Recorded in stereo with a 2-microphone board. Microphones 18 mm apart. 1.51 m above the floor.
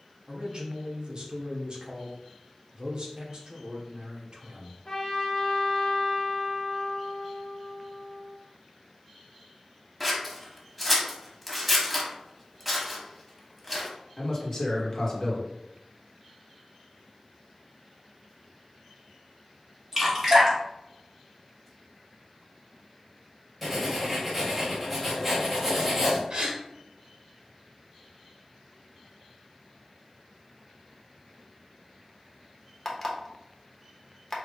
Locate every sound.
0.3 s a man speaking: 45° right (ahead or behind), 1.2 m
4.8 s a trumpet: 30° left (ahead or behind), 1.4 m
10.0 s scissors: centre (ahead or behind), 1.1 m
14.2 s a man speaking: 30° left (ahead or behind), 1.2 m
19.9 s dripping: 20° right (ahead or behind), 1.6 m
23.6 s writing: 5° right (ahead or behind), 1.8 m
26.3 s a gasp: 60° right (ahead or behind), 1.1 m
32.9 s an alarm clock: 20° left (ahead or behind), 0.8 m